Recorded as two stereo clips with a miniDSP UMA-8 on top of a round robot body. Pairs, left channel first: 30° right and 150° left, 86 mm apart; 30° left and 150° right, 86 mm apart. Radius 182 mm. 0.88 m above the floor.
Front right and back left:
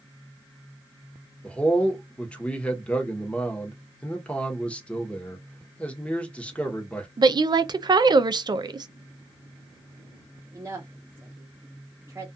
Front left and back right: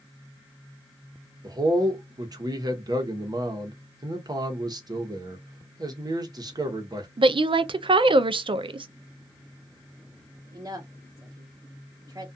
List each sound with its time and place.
1.4 s a man speaking: 105° right, 0.9 m
7.2 s a woman speaking: 170° right, 0.5 m
10.5 s a woman speaking: 165° right, 1.0 m